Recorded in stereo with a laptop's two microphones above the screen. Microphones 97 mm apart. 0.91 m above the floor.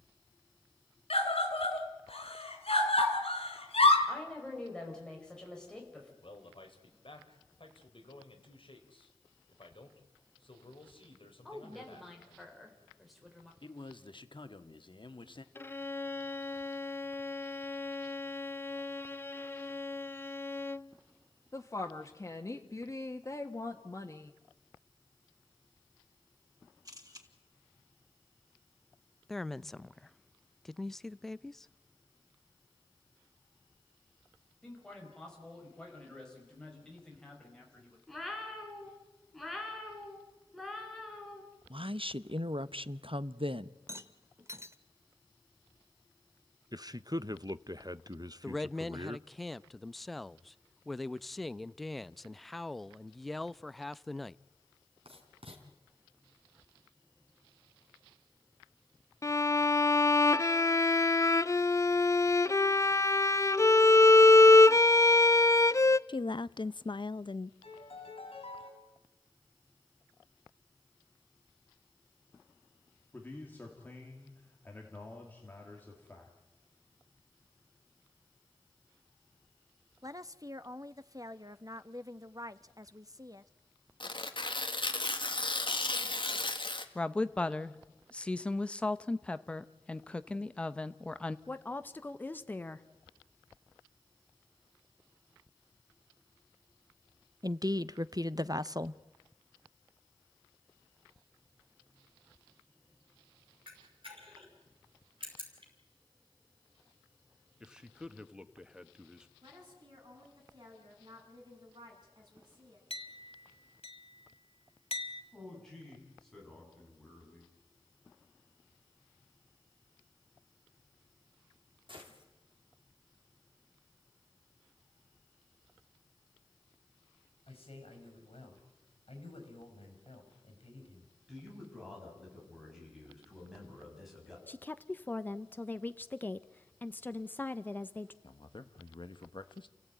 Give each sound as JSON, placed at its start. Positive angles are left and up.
{"t": 1.1, "sound": "a scream", "side_deg": 85, "distance_m": 5.0}
{"t": 4.1, "sound": "a woman speaking", "side_deg": 10, "distance_m": 5.0}
{"t": 6.2, "sound": "a man speaking", "side_deg": 60, "distance_m": 3.5}
{"t": 11.4, "sound": "a woman speaking", "side_deg": 0, "distance_m": 3.5}
{"t": 13.6, "sound": "a man speaking", "side_deg": 55, "distance_m": 1.5}
{"t": 15.6, "sound": "a violin", "side_deg": 25, "distance_m": 0.5}
{"t": 21.5, "sound": "a woman speaking", "side_deg": 30, "distance_m": 1.5}
{"t": 26.9, "sound": "a camera shutter", "side_deg": -40, "distance_m": 3.5}
{"t": 29.3, "sound": "a woman speaking", "side_deg": 5, "distance_m": 0.5}
{"t": 34.6, "sound": "a man speaking", "side_deg": 10, "distance_m": 5.5}
{"t": 38.1, "sound": "a cat meowing", "side_deg": 0, "distance_m": 3.0}
{"t": 41.7, "sound": "a woman speaking", "side_deg": -65, "distance_m": 0.7}
{"t": 43.9, "sound": "a rattle", "side_deg": -30, "distance_m": 0.9}
{"t": 46.7, "sound": "a man speaking", "side_deg": -40, "distance_m": 0.6}
{"t": 48.4, "sound": "a man speaking", "side_deg": 0, "distance_m": 0.6}
{"t": 55.0, "sound": "writing", "side_deg": -70, "distance_m": 3.5}
{"t": 59.2, "sound": "a violin", "side_deg": 30, "distance_m": 0.6}
{"t": 66.1, "sound": "a woman speaking", "side_deg": 55, "distance_m": 0.5}
{"t": 67.6, "sound": "a piano", "side_deg": 80, "distance_m": 6.0}
{"t": 73.1, "sound": "a man speaking", "side_deg": 20, "distance_m": 2.5}
{"t": 80.0, "sound": "a woman speaking", "side_deg": -35, "distance_m": 0.8}
{"t": 84.0, "sound": "tearing paper", "side_deg": 55, "distance_m": 1.7}
{"t": 87.0, "sound": "a woman speaking", "side_deg": 10, "distance_m": 0.6}
{"t": 91.5, "sound": "a woman speaking", "side_deg": 20, "distance_m": 0.8}
{"t": 97.4, "sound": "a woman speaking", "side_deg": -40, "distance_m": 0.7}
{"t": 103.7, "sound": "a camera shutter", "side_deg": -60, "distance_m": 5.5}
{"t": 107.6, "sound": "a man speaking", "side_deg": -10, "distance_m": 1.5}
{"t": 109.4, "sound": "a woman speaking", "side_deg": -45, "distance_m": 7.5}
{"t": 112.9, "sound": "a clink", "side_deg": 80, "distance_m": 1.5}
{"t": 115.3, "sound": "a man speaking", "side_deg": 5, "distance_m": 8.0}
{"t": 121.9, "sound": "a gunshot", "side_deg": -60, "distance_m": 2.5}
{"t": 127.5, "sound": "a man speaking", "side_deg": 75, "distance_m": 6.5}
{"t": 131.3, "sound": "a man speaking", "side_deg": 0, "distance_m": 8.0}
{"t": 134.5, "sound": "a woman speaking", "side_deg": 20, "distance_m": 0.7}
{"t": 138.2, "sound": "a man speaking", "side_deg": 55, "distance_m": 1.0}